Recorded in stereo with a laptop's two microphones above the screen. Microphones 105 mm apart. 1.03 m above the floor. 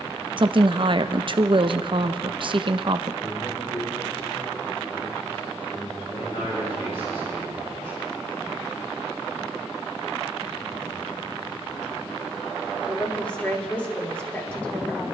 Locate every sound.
0.4 s a woman speaking: 50° right (ahead or behind), 0.7 m
3.2 s a man speaking: 55° left (ahead or behind), 3.5 m
6.2 s a man speaking: 55° left (ahead or behind), 6.5 m
12.9 s a woman speaking: 15° left (ahead or behind), 4 m